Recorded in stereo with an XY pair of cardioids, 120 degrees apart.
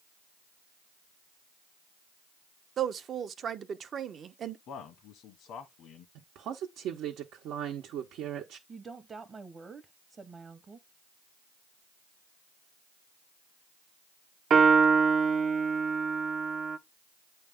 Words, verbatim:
Those fools tried to betray me, and Blount whistled softly and positively declined to appear at... You don't doubt my word? Said my uncle.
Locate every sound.
2.8 s a woman speaking: 45° right, 0.9 m
4.7 s a man speaking: 70° left, 1.2 m
6.2 s a woman speaking: 70° right, 1.0 m
8.7 s a woman speaking: 30° right, 1.1 m
14.5 s a piano: 45° right, 0.8 m